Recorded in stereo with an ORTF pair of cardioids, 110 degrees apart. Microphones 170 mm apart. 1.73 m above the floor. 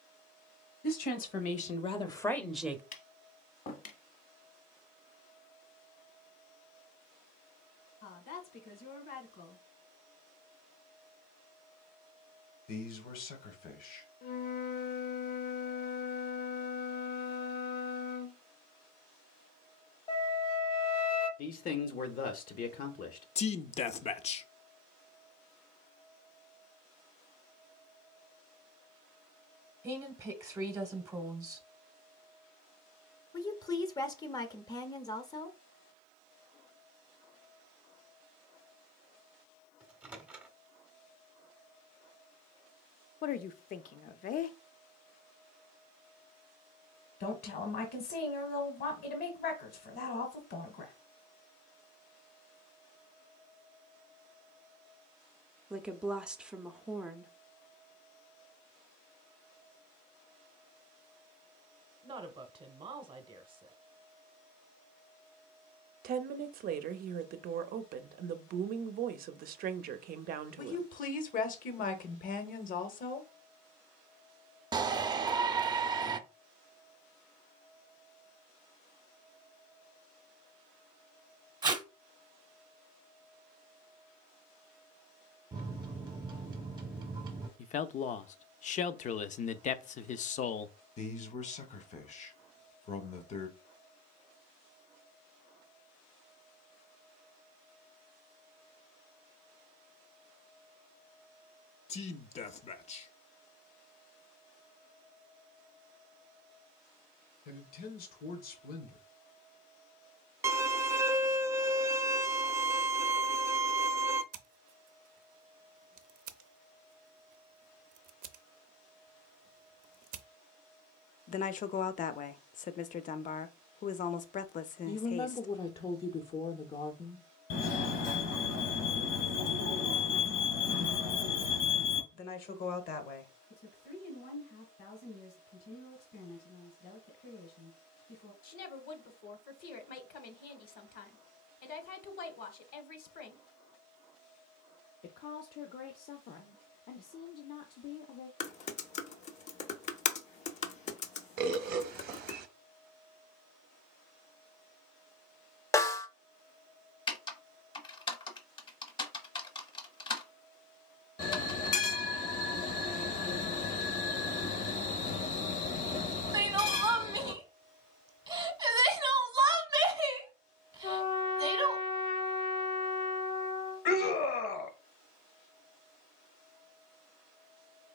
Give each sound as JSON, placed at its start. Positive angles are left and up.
{"t": 0.8, "sound": "a woman speaking", "azimuth_deg": 65, "distance_m": 1.2}
{"t": 2.9, "sound": "tapping", "azimuth_deg": 55, "distance_m": 1.0}
{"t": 8.0, "sound": "a woman speaking", "azimuth_deg": 70, "distance_m": 1.4}
{"t": 12.7, "sound": "a man speaking", "azimuth_deg": 65, "distance_m": 1.1}
{"t": 14.2, "sound": "a flute", "azimuth_deg": 70, "distance_m": 0.6}
{"t": 20.1, "sound": "a flute", "azimuth_deg": 35, "distance_m": 0.8}
{"t": 21.4, "sound": "a man speaking", "azimuth_deg": 55, "distance_m": 0.7}
{"t": 23.4, "sound": "a man speaking", "azimuth_deg": 40, "distance_m": 0.5}
{"t": 29.8, "sound": "a woman speaking", "azimuth_deg": -20, "distance_m": 1.0}
{"t": 33.3, "sound": "a woman speaking", "azimuth_deg": 25, "distance_m": 0.6}
{"t": 39.8, "sound": "a microwave", "azimuth_deg": -10, "distance_m": 0.8}
{"t": 43.2, "sound": "a woman speaking", "azimuth_deg": 55, "distance_m": 0.5}
{"t": 47.2, "sound": "a woman speaking", "azimuth_deg": 65, "distance_m": 1.2}
{"t": 55.7, "sound": "a woman speaking", "azimuth_deg": -5, "distance_m": 0.6}
{"t": 62.0, "sound": "a woman speaking", "azimuth_deg": -30, "distance_m": 1.0}
{"t": 66.0, "sound": "a woman speaking", "azimuth_deg": -65, "distance_m": 0.6}
{"t": 70.6, "sound": "a woman speaking", "azimuth_deg": 55, "distance_m": 0.9}
{"t": 74.7, "sound": "a shout", "azimuth_deg": -25, "distance_m": 0.6}
{"t": 81.6, "sound": "tape being pulled", "azimuth_deg": -25, "distance_m": 0.9}
{"t": 85.5, "sound": "a microwave", "azimuth_deg": -25, "distance_m": 1.1}
{"t": 87.6, "sound": "a man speaking", "azimuth_deg": 50, "distance_m": 0.5}
{"t": 91.0, "sound": "a man speaking", "azimuth_deg": 45, "distance_m": 1.0}
{"t": 101.9, "sound": "a man speaking", "azimuth_deg": 40, "distance_m": 0.5}
{"t": 107.5, "sound": "a man speaking", "azimuth_deg": 65, "distance_m": 1.3}
{"t": 110.4, "sound": "a violin", "azimuth_deg": -15, "distance_m": 0.5}
{"t": 114.3, "sound": "scissors", "azimuth_deg": -55, "distance_m": 0.6}
{"t": 121.3, "sound": "a woman speaking", "azimuth_deg": 50, "distance_m": 0.6}
{"t": 124.9, "sound": "a woman speaking", "azimuth_deg": 35, "distance_m": 0.6}
{"t": 127.5, "sound": "a fire alarm", "azimuth_deg": 70, "distance_m": 1.3}
{"t": 132.1, "sound": "a woman speaking", "azimuth_deg": 65, "distance_m": 1.0}
{"t": 133.5, "sound": "a woman speaking", "azimuth_deg": 70, "distance_m": 1.2}
{"t": 138.4, "sound": "a woman speaking", "azimuth_deg": 65, "distance_m": 1.2}
{"t": 145.0, "sound": "a woman speaking", "azimuth_deg": 65, "distance_m": 0.7}
{"t": 148.4, "sound": "typing on a keyboard", "azimuth_deg": 45, "distance_m": 0.6}
{"t": 151.4, "sound": "a bird", "azimuth_deg": -60, "distance_m": 0.7}
{"t": 155.7, "sound": "a snare drum", "azimuth_deg": 20, "distance_m": 0.6}
{"t": 157.1, "sound": "typing on a keyboard", "azimuth_deg": 30, "distance_m": 0.8}
{"t": 161.2, "sound": "a bell", "azimuth_deg": 50, "distance_m": 0.9}
{"t": 166.3, "sound": "crying", "azimuth_deg": -25, "distance_m": 1.1}
{"t": 170.8, "sound": "a trumpet", "azimuth_deg": 60, "distance_m": 1.0}
{"t": 173.8, "sound": "a scream", "azimuth_deg": 65, "distance_m": 1.2}